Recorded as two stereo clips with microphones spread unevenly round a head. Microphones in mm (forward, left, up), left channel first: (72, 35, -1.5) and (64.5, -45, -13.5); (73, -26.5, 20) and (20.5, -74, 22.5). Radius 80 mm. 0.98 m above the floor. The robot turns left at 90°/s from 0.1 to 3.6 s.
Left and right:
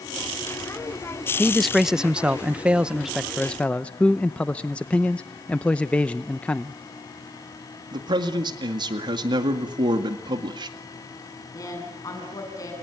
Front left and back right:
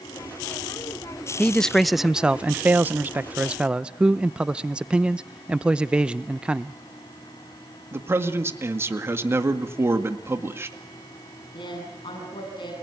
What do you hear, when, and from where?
1.4 s a man speaking: straight ahead, 0.6 m; by 6.7 s 165° left, 0.6 m
7.9 s a man speaking: 85° right, 2 m
11.5 s a woman speaking: 40° left, 8 m